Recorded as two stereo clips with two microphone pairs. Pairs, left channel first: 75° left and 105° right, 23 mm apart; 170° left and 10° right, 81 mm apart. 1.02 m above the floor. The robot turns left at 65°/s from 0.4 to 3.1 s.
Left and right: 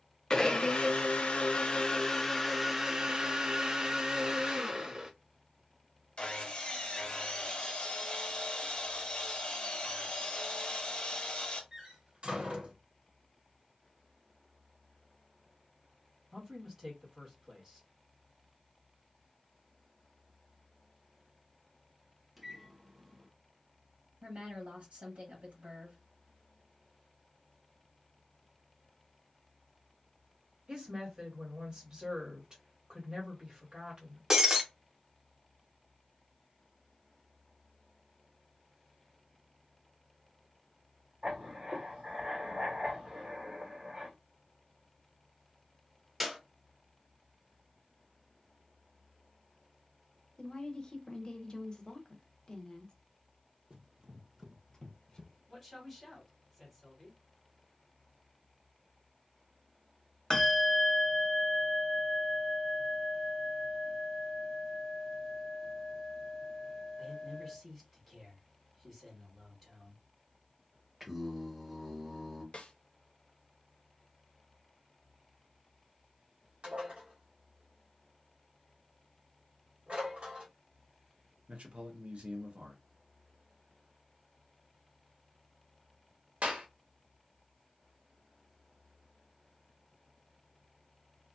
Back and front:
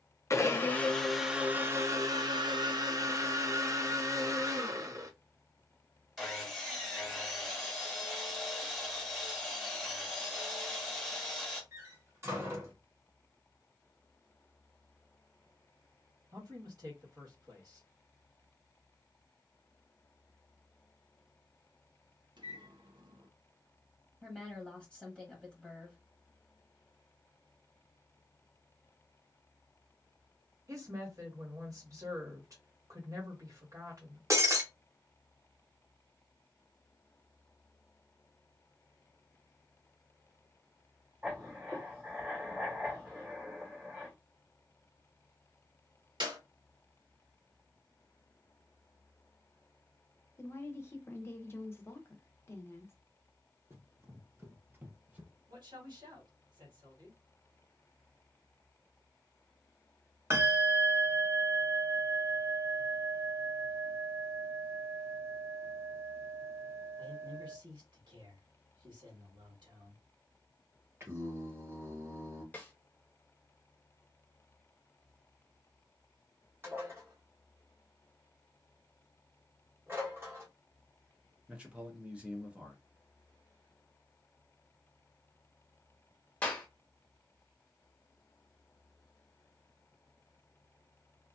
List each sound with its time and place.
0.3 s a blender: 130° left, 0.5 m; by 5.1 s 45° right, 0.5 m
6.2 s sawing: 85° left, 1.1 m
11.7 s a door slam: 65° right, 1.4 m
16.3 s a man speaking: 40° right, 1.2 m
22.4 s a microwave: 15° right, 0.7 m
24.2 s a woman speaking: 100° right, 1.2 m
30.7 s a woman speaking: 50° right, 1.5 m
34.3 s breaking glass: 40° right, 0.7 m
41.2 s writing: 75° right, 1.5 m
46.2 s a clap: 15° right, 1.6 m
50.4 s a woman speaking: 120° left, 0.7 m
53.7 s running footsteps: 65° right, 1.7 m; by 55.3 s 65° left, 1.5 m
55.5 s a man speaking: 10° right, 1.7 m
60.3 s a bell: 30° left, 1.1 m
67.0 s a man speaking: 15° right, 1.4 m
71.0 s singing: 20° right, 0.9 m
72.5 s a snare drum: 105° left, 0.7 m
76.6 s dishes clattering: 70° right, 1.4 m
81.5 s a man speaking: 85° right, 0.7 m
86.4 s a clap: 115° right, 0.9 m